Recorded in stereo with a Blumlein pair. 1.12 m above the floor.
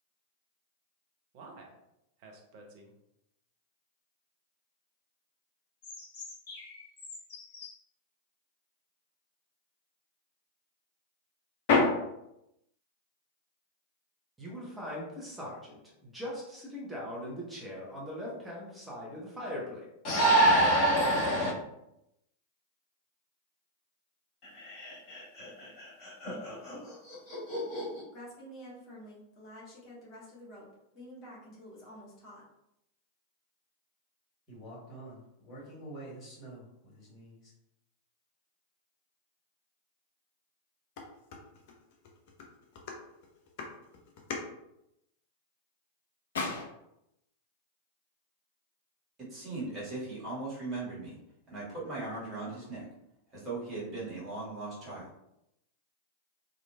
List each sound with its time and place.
1.3 s a man speaking: 45° right, 0.6 m
5.8 s a bird: 50° left, 1.0 m
11.7 s hammering: 50° left, 0.6 m
14.4 s a man speaking: 10° right, 0.9 m
20.1 s a shout: 35° left, 1.4 m
24.4 s laughter: 30° left, 1.7 m
28.1 s a woman speaking: 30° left, 1.4 m
34.5 s a man speaking: 25° left, 1.8 m
41.0 s dishes clattering: 50° left, 0.5 m
46.4 s a gunshot: 65° left, 0.5 m
49.2 s a man speaking: 20° right, 1.6 m